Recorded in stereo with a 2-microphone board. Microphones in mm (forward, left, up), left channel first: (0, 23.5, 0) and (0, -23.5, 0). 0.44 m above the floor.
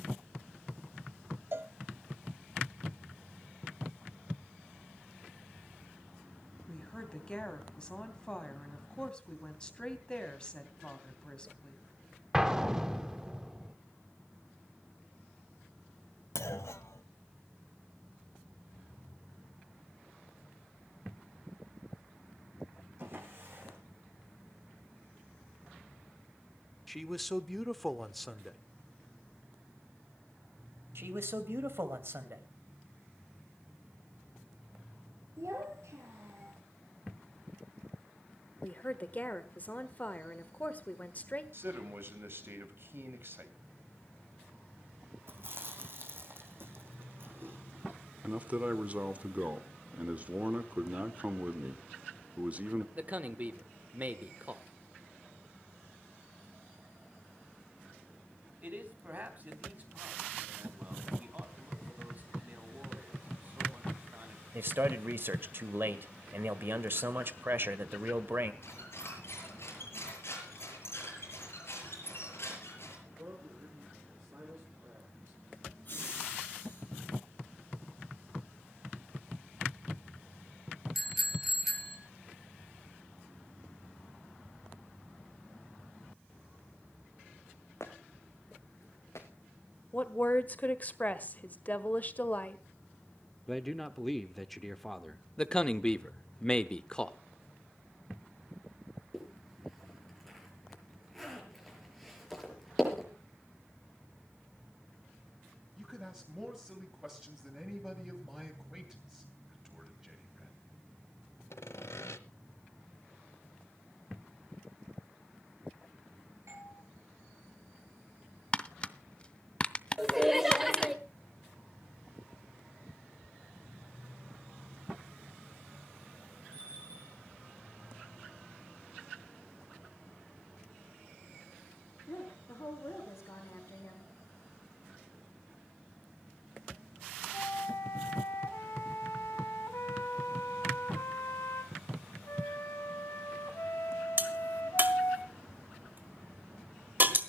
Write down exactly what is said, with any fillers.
We heard the garret was on fire, and of course we went straight there, said Father briskly. She was so beautiful on Sunday. She was so beautiful on Sunday. Your turn. We heard the garret was on fire, and of course we went straight. Sidham was in a state of keen excitement. Enough that I resolved to go, and as Lorna could not come with me, who was even... The cunning beaver may be caught. It is perhaps in these parts that well, we ought to look for those male warriors so much astonished. They've started research too late, and they'll be under so much pressure that the real brain... What words could express his devilish delight? But I do not believe that your dear father, the cunning beaver, may be caught. You could ask more silly questions than anybody of my acquaintance, retorted Jenny Wren. The whole world has gone after him.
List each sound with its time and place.
1.5 s a cowbell: 55° right (ahead or behind), 1.2 m
6.7 s a woman speaking: 20° left (ahead or behind), 2.5 m
12.3 s an explosion: 10° right (ahead or behind), 1.2 m
16.4 s a clunk: 85° left, 0.8 m
23.0 s a drawer: 50° right (ahead or behind), 9.5 m
26.9 s a man speaking: 5° left (ahead or behind), 0.9 m
30.9 s a man speaking: 60° right (ahead or behind), 2.5 m
35.4 s a child speaking: 85° right, 8 m
38.6 s a woman speaking: 35° left (ahead or behind), 1.6 m
41.5 s a man speaking: 55° right (ahead or behind), 3 m
45.3 s chewing: 55° right (ahead or behind), 3.5 m
48.2 s a man speaking: 30° right (ahead or behind), 1.3 m
53.0 s a man speaking: 35° right (ahead or behind), 1.4 m
58.6 s a man speaking: 40° right (ahead or behind), 4 m
64.5 s a man speaking: 55° right (ahead or behind), 1.6 m
68.6 s a squeak: 60° left (ahead or behind), 7 m
73.1 s a man speaking: 60° right (ahead or behind), 9.5 m
75.8 s laughter: 45° left (ahead or behind), 6.5 m
81.0 s a bicycle bell: centre (ahead or behind), 3 m
87.8 s footsteps: 80° left, 1.9 m
89.9 s a woman speaking: 35° left (ahead or behind), 1.4 m
93.5 s a man speaking: 5° left (ahead or behind), 0.8 m
95.4 s a man speaking: 20° left (ahead or behind), 0.8 m
99.1 s a zipper: 5° left (ahead or behind), 6 m
105.8 s a man speaking: 10° right (ahead or behind), 3 m
111.5 s sawing: 70° left (ahead or behind), 0.9 m
116.5 s a doorbell: 80° right, 9 m
118.5 s tapping: 25° left (ahead or behind), 0.7 m
120.0 s laughter: 10° right (ahead or behind), 2 m
126.5 s a bell: 30° left (ahead or behind), 6 m
132.1 s a woman speaking: 75° left (ahead or behind), 4.5 m
137.3 s a flute: 70° left (ahead or behind), 2.5 m
144.2 s a crack: 40° right (ahead or behind), 1.5 m